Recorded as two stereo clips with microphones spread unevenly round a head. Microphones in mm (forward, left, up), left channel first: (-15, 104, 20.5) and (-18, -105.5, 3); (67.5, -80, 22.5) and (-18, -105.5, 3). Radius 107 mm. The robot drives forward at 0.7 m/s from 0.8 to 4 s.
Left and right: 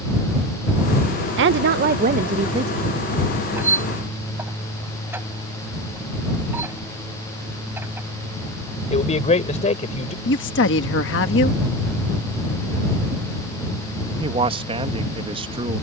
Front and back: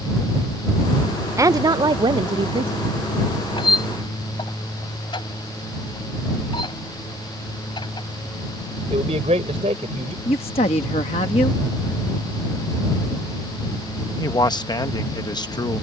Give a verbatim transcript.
And did not like women to be printed. It would be a great mistake if you do. You've studied her, have you? He was standing, it is true.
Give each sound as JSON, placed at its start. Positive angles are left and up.
{"t": 1.4, "sound": "a woman speaking", "azimuth_deg": -115}
{"t": 3.6, "sound": "a squeak", "azimuth_deg": -10}
{"t": 8.9, "sound": "a man speaking", "azimuth_deg": 150}
{"t": 10.2, "sound": "a woman speaking", "azimuth_deg": 50}
{"t": 14.2, "sound": "a man speaking", "azimuth_deg": -25}